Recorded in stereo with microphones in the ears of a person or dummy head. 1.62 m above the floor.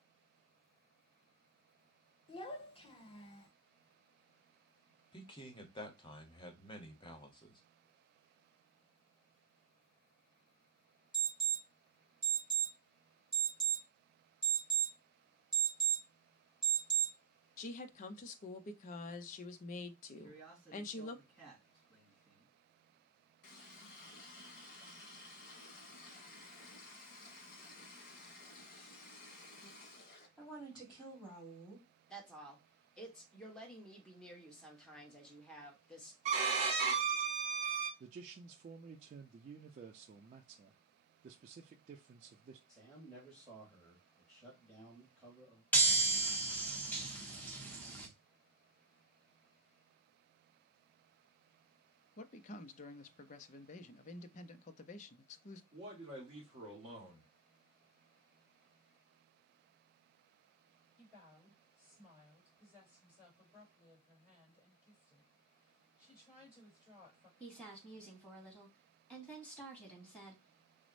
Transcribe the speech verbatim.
Water. Peking at that time had many palaces. She had come to school because she was made to, Curiosity and she looked. The cat, I wanted to kill Raoul. That's all. It's you're letting me be near you sometimes as you have this. Logicians formerly termed the universal matter. The specific difference of this. Sam never saw her, but shut down the cover of. What becomes during this progressive invasion of independent cultivation exclusive? Why did I leave her alone? He bowed, smiled, possessed himself abruptly of her hand, and kissed it. She tried to withdraw it from... He sat musing for a little, and then started and said,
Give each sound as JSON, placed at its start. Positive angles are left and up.
{"t": 2.3, "sound": "a child speaking", "side_deg": 35, "distance_m": 0.9}
{"t": 5.1, "sound": "a man speaking", "side_deg": 25, "distance_m": 0.9}
{"t": 11.1, "sound": "an alarm", "side_deg": -5, "distance_m": 1.1}
{"t": 17.6, "sound": "a woman speaking", "side_deg": 50, "distance_m": 0.6}
{"t": 20.2, "sound": "a man speaking", "side_deg": 0, "distance_m": 2.0}
{"t": 23.4, "sound": "a running tap", "side_deg": 55, "distance_m": 1.3}
{"t": 30.4, "sound": "a woman speaking", "side_deg": 0, "distance_m": 1.7}
{"t": 32.1, "sound": "a woman speaking", "side_deg": 5, "distance_m": 1.1}
{"t": 36.2, "sound": "a violin", "side_deg": -45, "distance_m": 1.3}
{"t": 38.0, "sound": "a man speaking", "side_deg": -45, "distance_m": 0.5}
{"t": 42.7, "sound": "a man speaking", "side_deg": 5, "distance_m": 1.8}
{"t": 45.7, "sound": "a chime", "side_deg": 10, "distance_m": 0.8}
{"t": 52.2, "sound": "a man speaking", "side_deg": 45, "distance_m": 0.5}
{"t": 55.7, "sound": "a man speaking", "side_deg": -30, "distance_m": 1.4}
{"t": 61.0, "sound": "a woman speaking", "side_deg": 20, "distance_m": 3.0}
{"t": 67.4, "sound": "a woman speaking", "side_deg": 10, "distance_m": 2.0}